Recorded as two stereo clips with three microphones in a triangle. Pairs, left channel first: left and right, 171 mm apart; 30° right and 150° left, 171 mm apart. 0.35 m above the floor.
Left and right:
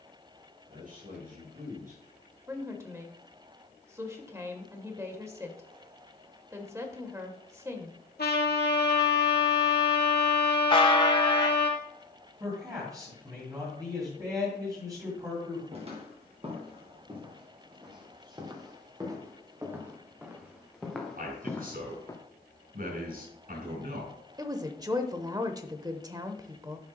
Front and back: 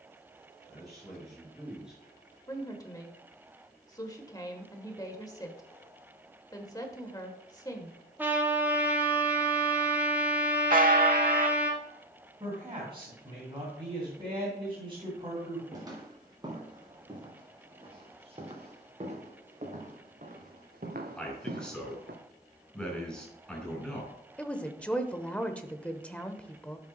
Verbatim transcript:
As slow as you please. Bring her to me. So she came, and he bade her sit, then said to her, Sing. Perhaps it may not be as bad as Mister Parker hoped. I think so. That is, I don't know. It was a joyful hour to the good town people.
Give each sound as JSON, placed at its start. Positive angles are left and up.
{"t": 0.7, "sound": "a man speaking", "azimuth_deg": -120, "distance_m": 5.5}
{"t": 2.5, "sound": "a woman speaking", "azimuth_deg": -45, "distance_m": 1.4}
{"t": 8.2, "sound": "a trumpet", "azimuth_deg": 70, "distance_m": 3.0}
{"t": 10.7, "sound": "a buzzer", "azimuth_deg": 140, "distance_m": 0.9}
{"t": 12.4, "sound": "a man speaking", "azimuth_deg": -155, "distance_m": 3.0}
{"t": 15.7, "sound": "footsteps", "azimuth_deg": -145, "distance_m": 4.5}
{"t": 21.2, "sound": "a man speaking", "azimuth_deg": -115, "distance_m": 4.5}
{"t": 24.4, "sound": "a woman speaking", "azimuth_deg": -100, "distance_m": 0.8}